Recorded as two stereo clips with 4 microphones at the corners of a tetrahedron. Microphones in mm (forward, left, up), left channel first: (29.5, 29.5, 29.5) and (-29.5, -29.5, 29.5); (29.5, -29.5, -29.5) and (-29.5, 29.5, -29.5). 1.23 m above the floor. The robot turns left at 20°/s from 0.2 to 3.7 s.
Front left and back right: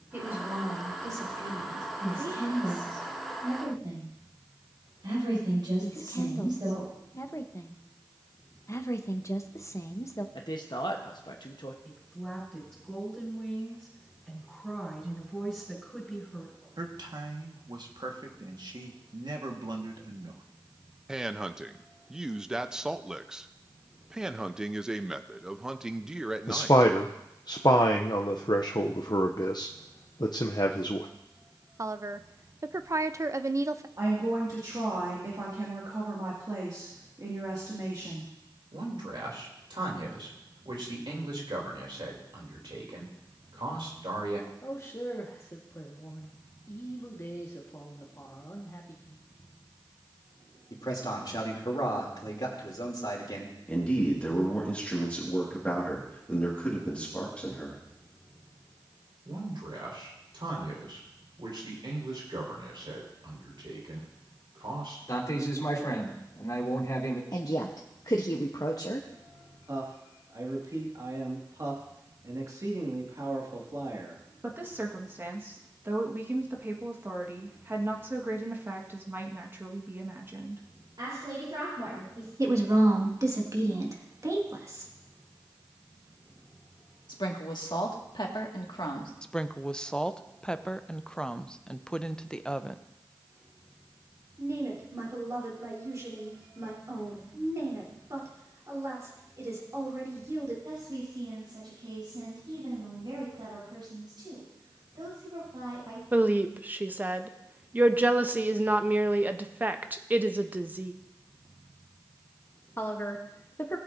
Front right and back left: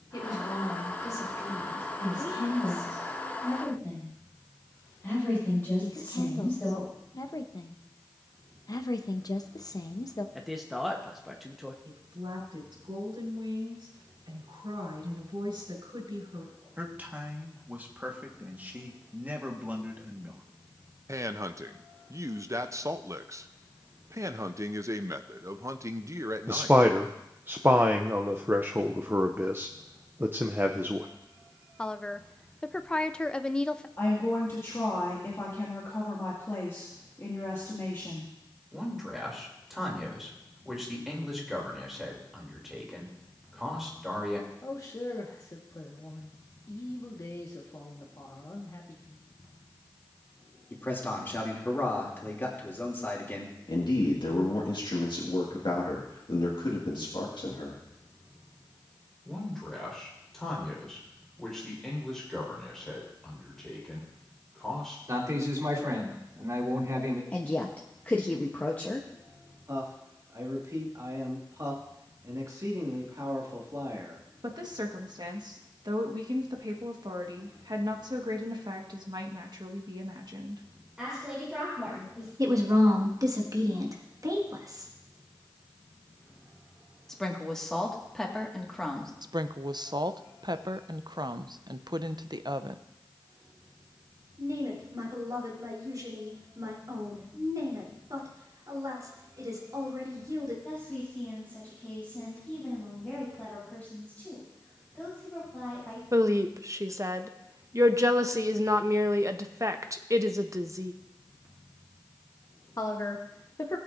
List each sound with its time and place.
0.1 s a woman speaking: 70° right, 4 m; by 2.9 s 125° right, 4 m
2.0 s a woman speaking: 75° right, 6 m; by 6.8 s 105° right, 6 m
5.8 s a woman speaking: 5° right, 0.8 m
10.3 s a man speaking: 45° left, 0.9 m
11.8 s a woman speaking: 125° left, 4.5 m
16.8 s a man speaking: 155° right, 1.4 m
21.1 s a man speaking: 145° left, 0.5 m
26.5 s a man speaking: 75° left, 0.5 m
31.8 s a woman speaking: 115° right, 0.5 m
34.0 s a woman speaking: 100° right, 2 m
38.7 s a man speaking: 135° right, 3 m
44.6 s a man speaking: straight ahead, 1.3 m
50.7 s a man speaking: 20° left, 2.5 m
53.7 s a man speaking: 30° right, 1.7 m
59.2 s a man speaking: 130° right, 4 m
65.1 s a man speaking: 90° left, 2.5 m
67.3 s a woman speaking: 20° left, 0.8 m
69.7 s a man speaking: straight behind, 1.8 m
74.4 s a woman speaking: 165° left, 1.4 m
81.0 s a woman speaking: 145° right, 3.5 m
82.4 s a woman speaking: straight behind, 1.7 m
87.1 s a woman speaking: 40° left, 1.8 m
89.2 s a woman speaking: 125° left, 0.5 m
94.4 s a woman speaking: 175° left, 3.5 m
100.6 s a woman speaking: 115° right, 7 m
106.1 s a woman speaking: 165° left, 0.7 m
112.8 s a woman speaking: 10° right, 0.9 m